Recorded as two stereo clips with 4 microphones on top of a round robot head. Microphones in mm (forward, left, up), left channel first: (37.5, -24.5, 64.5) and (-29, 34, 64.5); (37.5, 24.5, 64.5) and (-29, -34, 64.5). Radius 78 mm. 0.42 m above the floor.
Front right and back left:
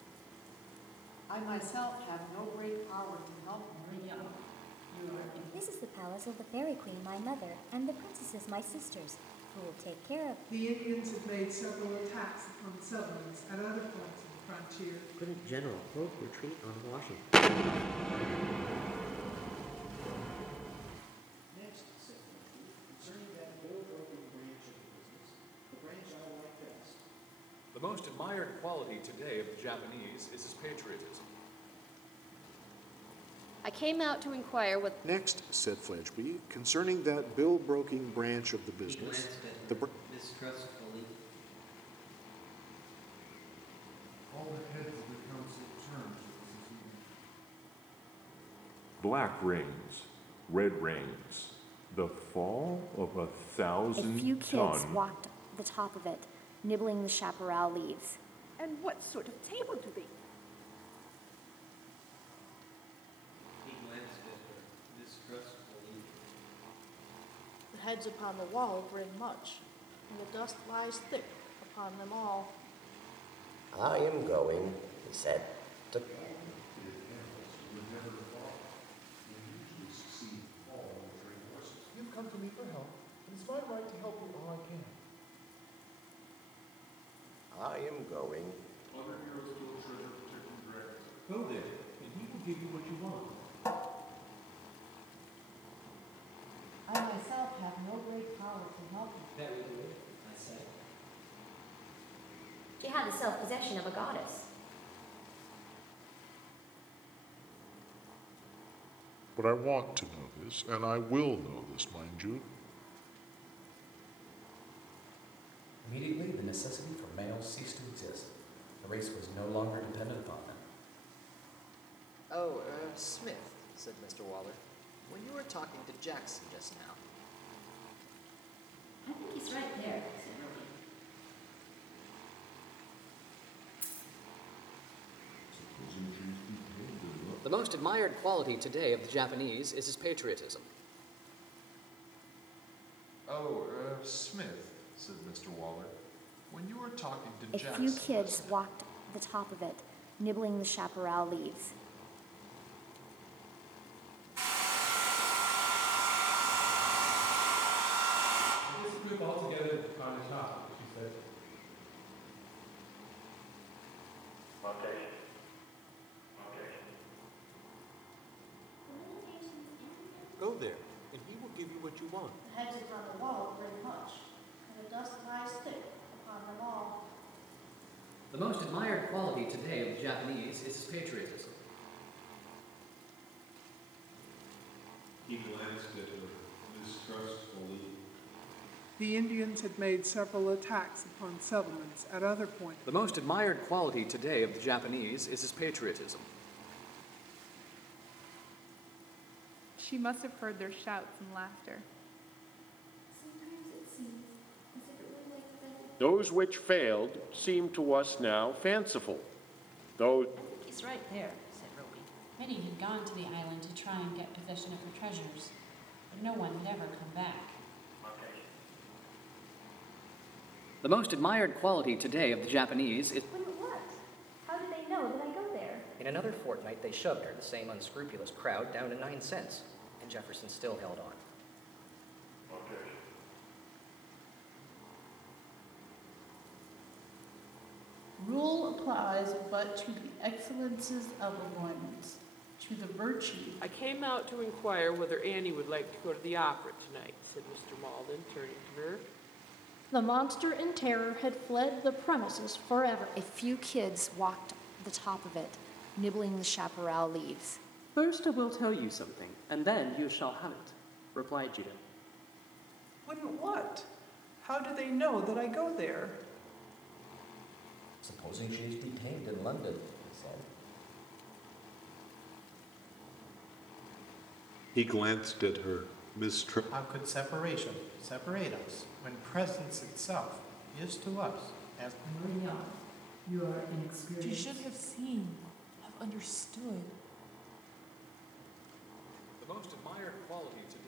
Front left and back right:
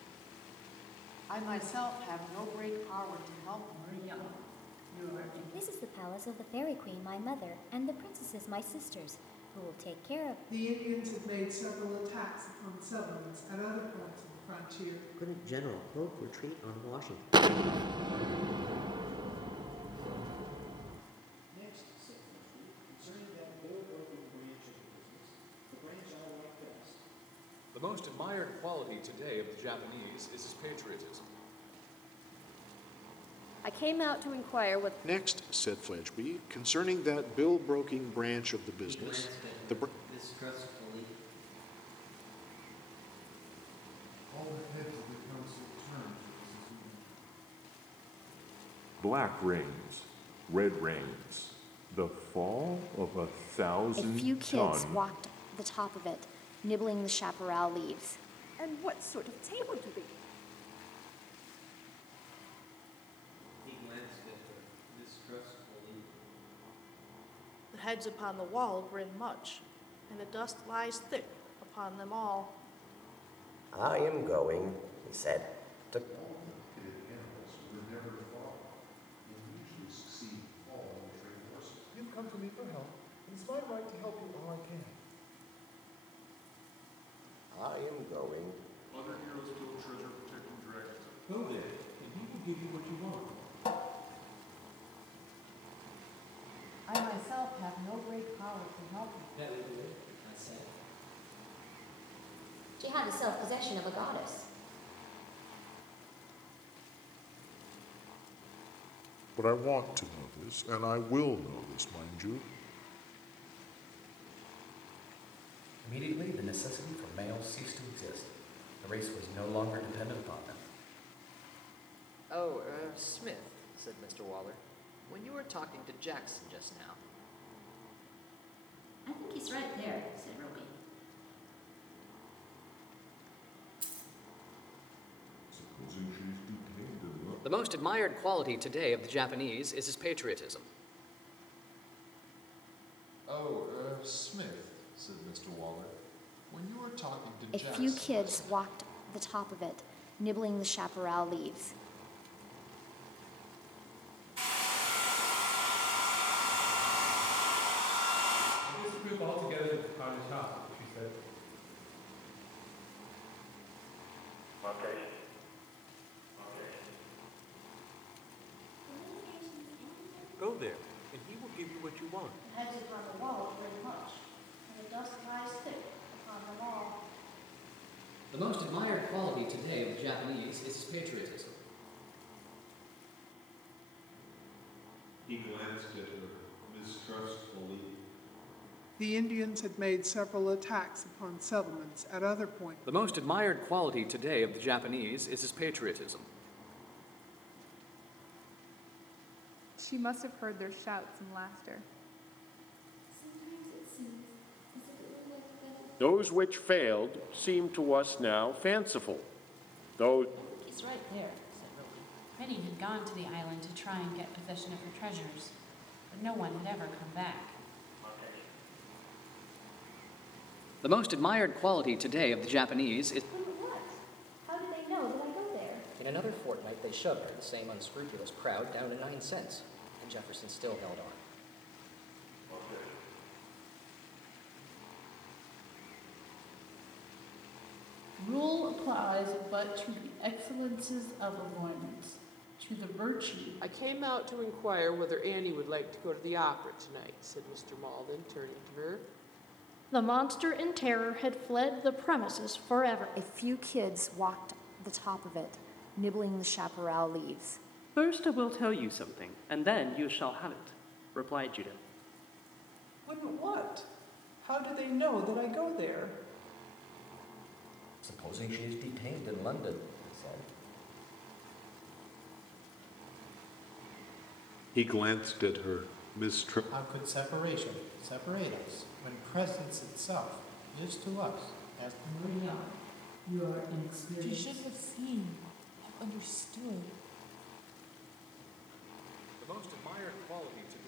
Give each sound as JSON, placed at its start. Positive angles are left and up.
{"t": 1.3, "sound": "a woman speaking", "azimuth_deg": -40, "distance_m": 3.5}
{"t": 3.7, "sound": "a woman speaking", "azimuth_deg": 170, "distance_m": 6.0}
{"t": 5.5, "sound": "a woman speaking", "azimuth_deg": 100, "distance_m": 1.0}
{"t": 10.5, "sound": "a woman speaking", "azimuth_deg": -95, "distance_m": 7.5}
{"t": 15.2, "sound": "a man speaking", "azimuth_deg": 15, "distance_m": 1.9}
{"t": 17.3, "sound": "an explosion", "azimuth_deg": -125, "distance_m": 0.8}
{"t": 21.5, "sound": "a man speaking", "azimuth_deg": -150, "distance_m": 7.0}
{"t": 27.7, "sound": "a man speaking", "azimuth_deg": -95, "distance_m": 2.5}
{"t": 33.6, "sound": "a woman speaking", "azimuth_deg": 35, "distance_m": 0.8}
{"t": 35.0, "sound": "a man speaking", "azimuth_deg": 120, "distance_m": 0.8}
{"t": 38.9, "sound": "a man speaking", "azimuth_deg": -85, "distance_m": 6.0}
{"t": 44.3, "sound": "a man speaking", "azimuth_deg": -105, "distance_m": 3.5}
{"t": 49.0, "sound": "a man speaking", "azimuth_deg": -95, "distance_m": 0.9}
{"t": 54.0, "sound": "a woman speaking", "azimuth_deg": 115, "distance_m": 0.8}
{"t": 58.6, "sound": "a woman speaking", "azimuth_deg": 15, "distance_m": 0.9}
{"t": 63.6, "sound": "a man speaking", "azimuth_deg": -80, "distance_m": 9.5}
{"t": 67.7, "sound": "a woman speaking", "azimuth_deg": -50, "distance_m": 1.2}
{"t": 73.7, "sound": "a man speaking", "azimuth_deg": 160, "distance_m": 2.0}
{"t": 76.1, "sound": "a man speaking", "azimuth_deg": -55, "distance_m": 8.5}
{"t": 81.9, "sound": "a man speaking", "azimuth_deg": -15, "distance_m": 2.5}
{"t": 87.5, "sound": "a man speaking", "azimuth_deg": -135, "distance_m": 2.0}
{"t": 88.9, "sound": "a man speaking", "azimuth_deg": -50, "distance_m": 6.5}
{"t": 91.3, "sound": "a man speaking", "azimuth_deg": -120, "distance_m": 10.0}
{"t": 93.7, "sound": "a cupboard door", "azimuth_deg": 15, "distance_m": 1.1}
{"t": 96.9, "sound": "a woman speaking", "azimuth_deg": 160, "distance_m": 2.5}
{"t": 99.3, "sound": "a man speaking", "azimuth_deg": -110, "distance_m": 9.5}
{"t": 102.8, "sound": "a woman speaking", "azimuth_deg": -110, "distance_m": 2.0}
{"t": 109.4, "sound": "a man speaking", "azimuth_deg": 70, "distance_m": 0.9}
{"t": 115.8, "sound": "a man speaking", "azimuth_deg": -30, "distance_m": 4.0}
{"t": 122.3, "sound": "a man speaking", "azimuth_deg": -70, "distance_m": 1.9}
{"t": 129.1, "sound": "a woman speaking", "azimuth_deg": -55, "distance_m": 6.5}
{"t": 133.8, "sound": "a dropped coin", "azimuth_deg": -115, "distance_m": 3.0}
{"t": 135.5, "sound": "a man speaking", "azimuth_deg": -20, "distance_m": 6.0}
{"t": 137.4, "sound": "a man speaking", "azimuth_deg": 135, "distance_m": 1.1}
{"t": 143.3, "sound": "a man speaking", "azimuth_deg": -120, "distance_m": 3.0}
{"t": 147.5, "sound": "a woman speaking", "azimuth_deg": 145, "distance_m": 0.8}
{"t": 154.4, "sound": "a hair dryer", "azimuth_deg": -155, "distance_m": 6.0}
{"t": 158.7, "sound": "a man speaking", "azimuth_deg": -30, "distance_m": 8.5}
{"t": 164.6, "sound": "a man speaking", "azimuth_deg": -50, "distance_m": 2.5}
{"t": 166.4, "sound": "a man speaking", "azimuth_deg": -95, "distance_m": 8.5}
{"t": 168.9, "sound": "a woman speaking", "azimuth_deg": -60, "distance_m": 6.5}
{"t": 170.4, "sound": "a man speaking", "azimuth_deg": 160, "distance_m": 1.4}
{"t": 172.4, "sound": "a woman speaking", "azimuth_deg": -175, "distance_m": 3.0}
{"t": 178.3, "sound": "a man speaking", "azimuth_deg": -115, "distance_m": 5.5}
{"t": 185.3, "sound": "a man speaking", "azimuth_deg": -70, "distance_m": 10.0}
{"t": 189.0, "sound": "a woman speaking", "azimuth_deg": 155, "distance_m": 0.9}
{"t": 192.9, "sound": "a man speaking", "azimuth_deg": -80, "distance_m": 1.0}
{"t": 199.8, "sound": "a woman speaking", "azimuth_deg": -160, "distance_m": 1.0}
{"t": 203.1, "sound": "a woman speaking", "azimuth_deg": -115, "distance_m": 6.5}
{"t": 206.0, "sound": "a man speaking", "azimuth_deg": 5, "distance_m": 0.7}
{"t": 210.4, "sound": "a woman speaking", "azimuth_deg": -125, "distance_m": 2.5}
{"t": 212.4, "sound": "a woman speaking", "azimuth_deg": 160, "distance_m": 3.5}
{"t": 218.0, "sound": "a man speaking", "azimuth_deg": -95, "distance_m": 4.0}
{"t": 220.8, "sound": "a man speaking", "azimuth_deg": -20, "distance_m": 0.9}
{"t": 223.3, "sound": "a woman speaking", "azimuth_deg": -150, "distance_m": 2.5}
{"t": 226.0, "sound": "a man speaking", "azimuth_deg": -150, "distance_m": 1.9}
{"t": 232.5, "sound": "a man speaking", "azimuth_deg": -120, "distance_m": 9.5}
{"t": 238.2, "sound": "a woman speaking", "azimuth_deg": -170, "distance_m": 3.0}
{"t": 243.6, "sound": "a woman speaking", "azimuth_deg": -105, "distance_m": 1.1}
{"t": 249.9, "sound": "a woman speaking", "azimuth_deg": -45, "distance_m": 1.1}
{"t": 253.2, "sound": "a woman speaking", "azimuth_deg": -135, "distance_m": 0.9}
{"t": 258.0, "sound": "a woman speaking", "azimuth_deg": -25, "distance_m": 0.9}
{"t": 263.1, "sound": "a woman speaking", "azimuth_deg": -130, "distance_m": 2.5}
{"t": 268.0, "sound": "a man speaking", "azimuth_deg": -20, "distance_m": 3.5}
{"t": 274.8, "sound": "a man speaking", "azimuth_deg": -15, "distance_m": 1.1}
{"t": 276.7, "sound": "a man speaking", "azimuth_deg": -125, "distance_m": 3.0}
{"t": 282.0, "sound": "a woman speaking", "azimuth_deg": -110, "distance_m": 5.0}
{"t": 284.2, "sound": "a woman speaking", "azimuth_deg": -135, "distance_m": 2.5}
{"t": 289.4, "sound": "a man speaking", "azimuth_deg": -80, "distance_m": 2.5}